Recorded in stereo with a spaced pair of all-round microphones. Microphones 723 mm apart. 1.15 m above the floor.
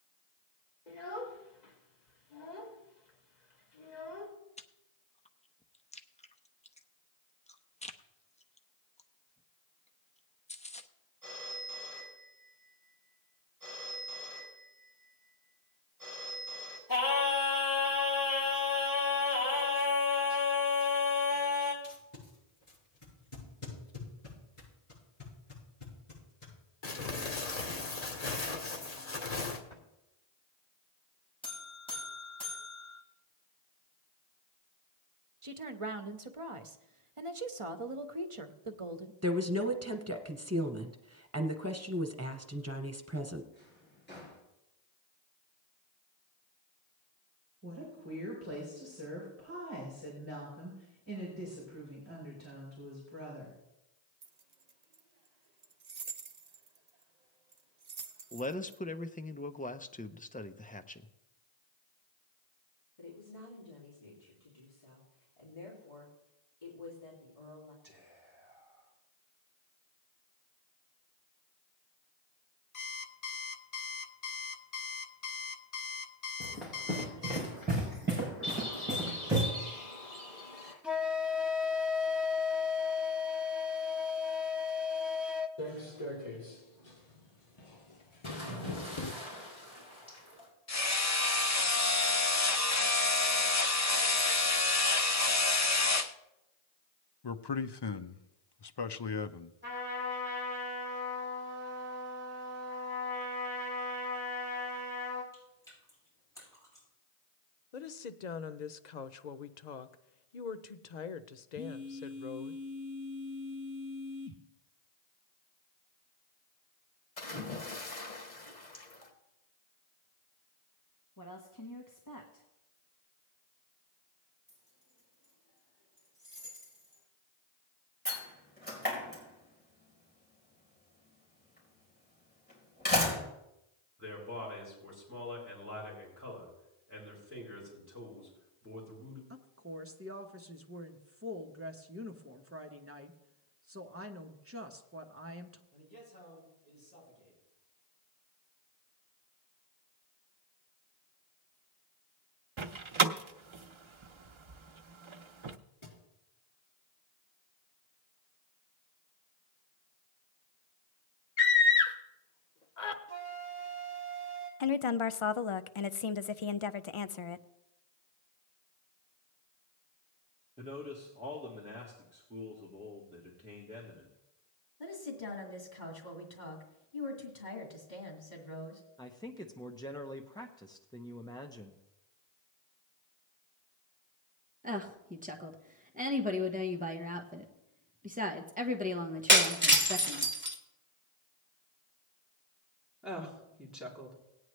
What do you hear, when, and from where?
0.9 s a child speaking: 70° left (ahead or behind), 1.6 m
4.6 s chewing: 10° left (ahead or behind), 0.6 m
11.2 s a phone ringing: 25° right (ahead or behind), 4 m
16.9 s singing: 25° left (ahead or behind), 3.5 m
21.8 s tape being pulled: 45° left (ahead or behind), 7.5 m
26.8 s crumpling: 60° left (ahead or behind), 1.7 m
29.7 s a drawer: 50° left (ahead or behind), 2.0 m
31.4 s a buzzer: 5° left (ahead or behind), 4 m
35.4 s a woman speaking: 45° right (ahead or behind), 0.9 m
39.2 s a woman speaking: 20° right (ahead or behind), 1.1 m
43.5 s a drawer: 15° left (ahead or behind), 5 m
47.6 s a woman speaking: 20° right (ahead or behind), 4 m
54.2 s keys jangling: 65° right (ahead or behind), 0.7 m
58.3 s a man speaking: 10° left (ahead or behind), 0.6 m
63.0 s a woman speaking: 50° left (ahead or behind), 2.5 m
67.8 s whispering: 15° right (ahead or behind), 4.5 m
72.7 s an alarm clock: 60° left (ahead or behind), 1.1 m
76.4 s running footsteps: 5° left (ahead or behind), 4.5 m; by 79.4 s 25° right (ahead or behind), 7 m
78.4 s a bird: 70° left (ahead or behind), 7.5 m
80.8 s a flute: centre (ahead or behind), 0.8 m
85.6 s footsteps: 50° left (ahead or behind), 4 m; by 89.2 s 20° left (ahead or behind), 1.1 m
88.2 s a splash: 10° right (ahead or behind), 7.5 m
90.7 s hammering: 25° left (ahead or behind), 0.7 m
97.2 s a man speaking: 40° left (ahead or behind), 0.6 m
99.6 s a trumpet: 15° right (ahead or behind), 7 m
105.3 s chewing: 5° left (ahead or behind), 7 m
107.7 s a woman speaking: 70° left (ahead or behind), 0.8 m
111.5 s a phone buzzing: 5° left (ahead or behind), 1.0 m
117.2 s a splash: 75° left (ahead or behind), 2 m
121.2 s a woman speaking: 25° left (ahead or behind), 1.3 m
124.5 s keys jangling: 30° right (ahead or behind), 6.5 m
128.1 s a door slam: 15° left (ahead or behind), 4 m
134.0 s a man speaking: 15° right (ahead or behind), 4 m
139.3 s a woman speaking: 20° right (ahead or behind), 1.1 m
145.7 s a man speaking: 10° left (ahead or behind), 8 m
152.6 s a door slam: 45° right (ahead or behind), 0.6 m
155.8 s a thud: 40° left (ahead or behind), 4 m
161.4 s a scream: 80° left, 1.3 m
163.1 s a flute: 15° right (ahead or behind), 2.0 m
164.6 s a woman speaking: 50° left (ahead or behind), 0.5 m
170.6 s a man speaking: 10° right (ahead or behind), 2.0 m
174.8 s a woman speaking: 80° left, 2 m
179.0 s a man speaking: 5° left (ahead or behind), 0.7 m
184.6 s a woman speaking: 10° right (ahead or behind), 1.1 m
189.3 s breaking glass: 15° right (ahead or behind), 1.2 m
193.0 s a woman speaking: centre (ahead or behind), 3 m